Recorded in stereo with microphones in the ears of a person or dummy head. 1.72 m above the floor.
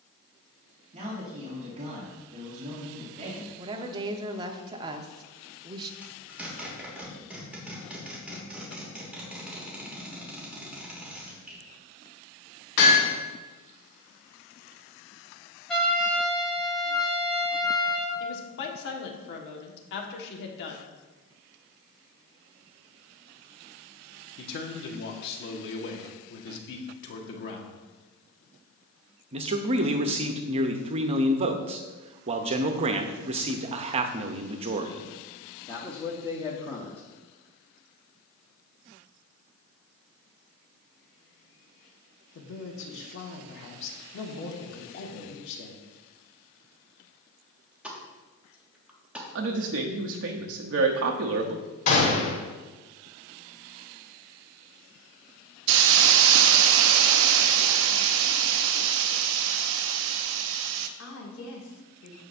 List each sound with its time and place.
0.9 s a man speaking: 35° right (ahead or behind), 1.9 m
3.6 s a woman speaking: 20° right (ahead or behind), 0.9 m
6.0 s a zipper: 5° right (ahead or behind), 3 m
12.8 s hammering: 60° left (ahead or behind), 3 m
15.7 s a trumpet: 5° left (ahead or behind), 3.5 m
18.2 s a woman speaking: 60° left (ahead or behind), 1.4 m
24.4 s a man speaking: 60° left (ahead or behind), 1.4 m
29.3 s a man speaking: 35° right (ahead or behind), 0.7 m
35.7 s a man speaking: 25° left (ahead or behind), 0.9 m
42.4 s a man speaking: 65° left (ahead or behind), 1.7 m
47.8 s a pop: 5° right (ahead or behind), 1.7 m
49.4 s a woman speaking: 70° right (ahead or behind), 0.7 m
51.9 s a gunshot: 50° left (ahead or behind), 3.5 m
55.7 s a hiss: 70° right (ahead or behind), 0.6 m
61.0 s a woman speaking: 75° left (ahead or behind), 2 m